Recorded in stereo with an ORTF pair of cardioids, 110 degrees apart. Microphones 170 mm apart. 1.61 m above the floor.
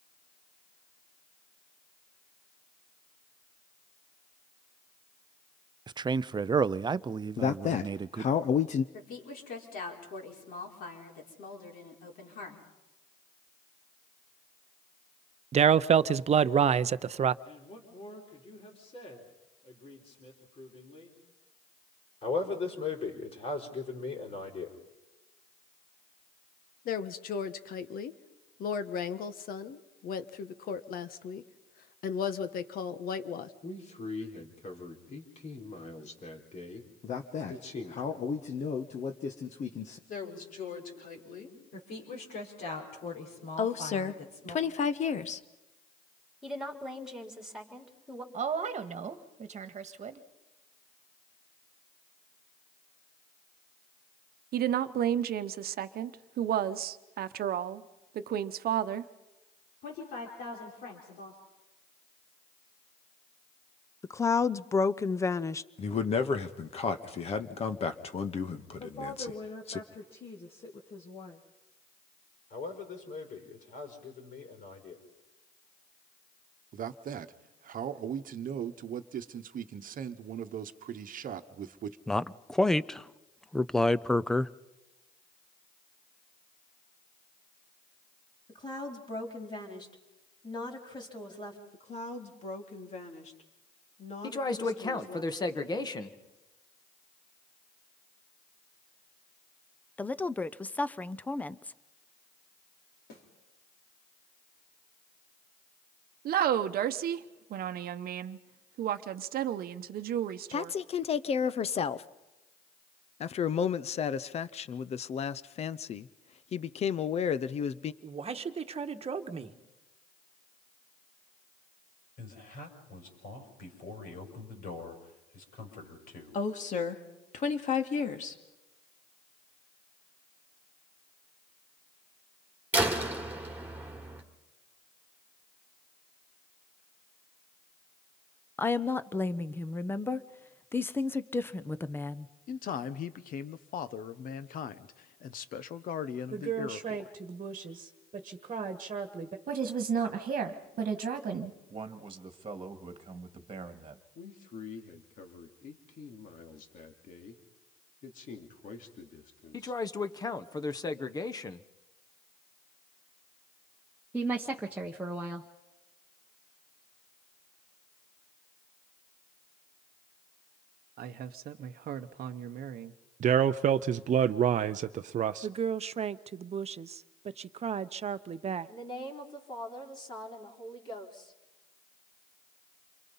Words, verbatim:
I've trained for it early. I believe I Without would have that, made a good... how are we to... Her feet were stretched out toward a small fire that smoldered in an open hearth. Darrow felt his blood rise at the throb. And what more could you have said? Agreed Smith approvingly. However this may be, it has given me an idea. There was George Kitely, Lord Wrangell's son, went through the court last week, and was what they call whitewashed. We three had covered eighteen miles that day. Without that, how are we to know to what distance we can... There was George Kitely. Her feet were stretched out toward a small Oh, sir, twenty-five years. You did not blame James the Second, who... Oh, I don't know, returned Hurstwood. He did not blame James the Second, who was, after all, the Queen's father. Twenty-five thousand francs of all. The clouds broke and vanished. And he would never have been caught if he hadn't gone back to undo him, put in Nancy. My father went up so, after tea to sit with his wife. However this may be, it has given me an idea. Without that, how are we to know to what distance we can send one of those pretty shot with which... Not quite, replied Perker. The clouds broke and vanished. Not a crystal was left. The clouds broke and vanished. Not he tries to account for their segregation. The little brute was suffering torments. "Lo, Darcy," went on a young man, who walked unsteadily into the jewelry store. "Patsy can take care of herself." After a moment's satisfaction with this last fancy, he became aware that he was being... Why should they try to drug me? His hat was off before he opened the door, his comforter too. Oh, sir, twenty-five years. I am not blaming him, remember? These things are different with a man. In time, he became the father of mankind and special guardian the of the girl Iroquois. Shrank to the bushes, but she cried sharply. But it was not a hare, but a dragon. One was the fellow who had come with the baronet. We three had covered eighteen miles that day. It seemed twice the distance. He tries to account for their segregation. Be my secretary for a while. I have set my heart upon your marrying. Darrow felt his blood rise at the thrust. The girl shrank to the bushes, but she cried sharply back. In the name of the Father, the Son, and the Holy Ghost.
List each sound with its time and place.
5.9 s a man speaking: 25° right, 0.5 m
7.4 s a man speaking: 45° left, 0.7 m
8.9 s a woman speaking: 60° left, 5 m
15.5 s a man speaking: 40° right, 0.6 m
17.4 s a man speaking: 35° left, 4.5 m
22.2 s a man speaking: 40° left, 4.5 m
26.9 s a woman speaking: 60° left, 1.4 m
33.6 s a man speaking: 45° left, 4 m
37.0 s a man speaking: 45° left, 1.5 m
40.1 s a woman speaking: 55° left, 5.5 m
41.7 s a woman speaking: 65° left, 5 m
43.6 s a woman speaking: 45° left, 1.3 m
46.4 s a woman speaking: 5° right, 3.5 m
48.3 s a woman speaking: 45° right, 1.6 m
54.5 s a woman speaking: 65° right, 1.0 m
59.8 s a woman speaking: 70° left, 4 m
64.0 s a woman speaking: 15° left, 0.7 m
65.8 s a man speaking: 40° left, 1.4 m
68.8 s a woman speaking: 30° left, 2.5 m
72.5 s a man speaking: 55° left, 5.5 m
76.7 s a man speaking: 55° right, 1.1 m
82.1 s a man speaking: 5° left, 0.6 m
88.5 s a woman speaking: 25° left, 4.5 m
91.7 s a woman speaking: 40° left, 3 m
94.2 s a man speaking: 25° left, 1.8 m
100.0 s a woman speaking: 10° left, 0.7 m
103.1 s a snare drum: 65° left, 5 m
106.2 s a woman speaking: 65° right, 0.9 m
110.5 s a woman speaking: 35° left, 0.9 m
113.2 s a man speaking: 40° left, 0.7 m
118.0 s a man speaking: 35° right, 1.4 m
122.2 s a man speaking: 60° left, 6 m
126.3 s a woman speaking: 45° left, 2 m
132.7 s a door slam: 10° right, 2.5 m
138.6 s a woman speaking: 15° left, 1.0 m
142.5 s a man speaking: 55° left, 1.2 m
146.3 s a woman speaking: 35° right, 1.6 m
149.5 s a woman speaking: 50° right, 1.5 m
151.7 s a man speaking: 30° right, 1.9 m
154.2 s a man speaking: 50° left, 2.5 m
159.5 s a man speaking: 20° left, 1.1 m
164.1 s a woman speaking: 10° right, 1.1 m
171.0 s a man speaking: 65° right, 0.8 m
173.2 s a man speaking: 45° right, 0.5 m
175.4 s a woman speaking: 40° right, 0.8 m
178.7 s a woman speaking: 25° left, 4 m